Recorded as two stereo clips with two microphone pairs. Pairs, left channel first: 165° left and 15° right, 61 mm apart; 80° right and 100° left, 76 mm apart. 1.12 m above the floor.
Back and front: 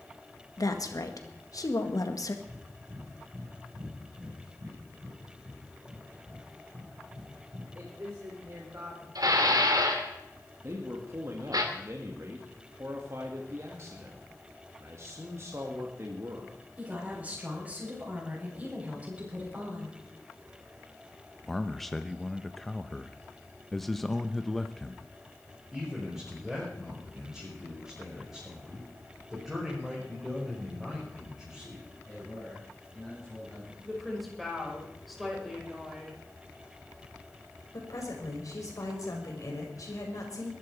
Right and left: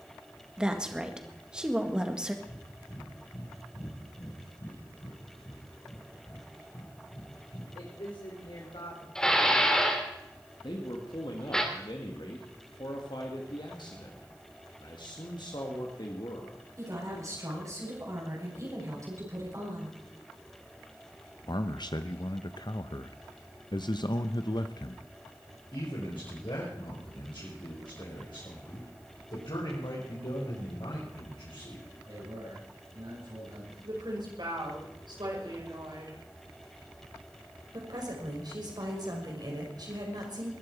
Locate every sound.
0.6 s a woman speaking: straight behind, 1.9 m
2.4 s breathing: 55° right, 6 m
7.8 s a woman speaking: 65° right, 3.5 m
9.2 s dishes clattering: 5° left, 2.5 m
10.6 s a man speaking: 60° right, 2 m
16.8 s a woman speaking: 55° left, 8 m
21.5 s a man speaking: 110° right, 0.7 m
25.7 s a man speaking: 100° right, 5 m
32.1 s a man speaking: 85° left, 8.5 m
33.8 s a woman speaking: 75° left, 6 m
37.7 s a woman speaking: 135° left, 5 m